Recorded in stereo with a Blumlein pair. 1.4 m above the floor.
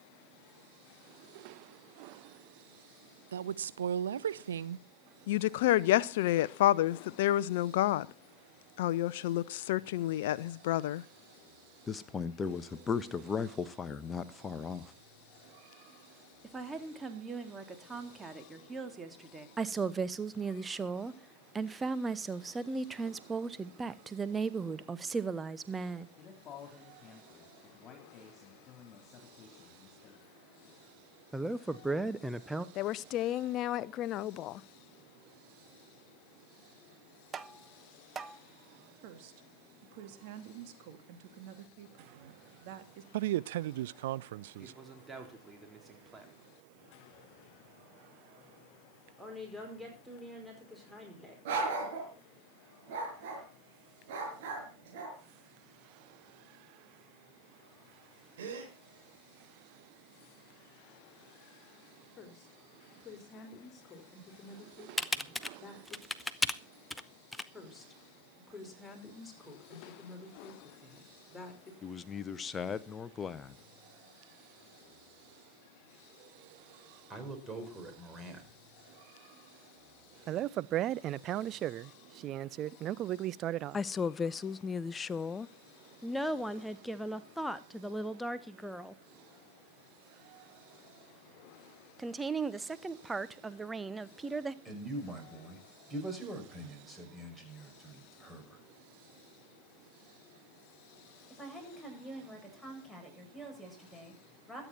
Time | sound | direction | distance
3.3 | a woman speaking | 65° right | 0.8 m
5.3 | a woman speaking | 50° left | 0.6 m
11.9 | a man speaking | 20° left | 1.2 m
16.4 | a woman speaking | 10° right | 2.5 m
19.6 | a woman speaking | 15° right | 1.0 m
26.2 | a man speaking | 30° left | 4 m
31.3 | a man speaking | 5° right | 0.8 m
32.8 | a woman speaking | 35° left | 0.7 m
37.3 | tapping | 20° right | 0.9 m
39.0 | a woman speaking | 45° right | 2.5 m
43.1 | a man speaking | 55° right | 0.5 m
44.6 | a man speaking | 15° right | 4 m
49.2 | a woman speaking | straight ahead | 5 m
51.5 | a dog barking | 50° right | 6 m
58.4 | a gasp | 60° right | 6 m
62.2 | a woman speaking | 25° left | 3.5 m
65.0 | typing on a keyboard | 5° left | 0.9 m
67.5 | a woman speaking | 10° left | 5 m
71.8 | a man speaking | 20° left | 1.1 m
77.1 | a man speaking | 15° right | 5 m
80.3 | a man speaking | 30° right | 0.6 m
83.7 | a woman speaking | 20° left | 0.6 m
86.0 | a woman speaking | 5° left | 0.9 m
92.0 | a woman speaking | 10° right | 0.9 m
94.7 | a man speaking | 10° right | 6.5 m
101.3 | a woman speaking | 5° right | 8 m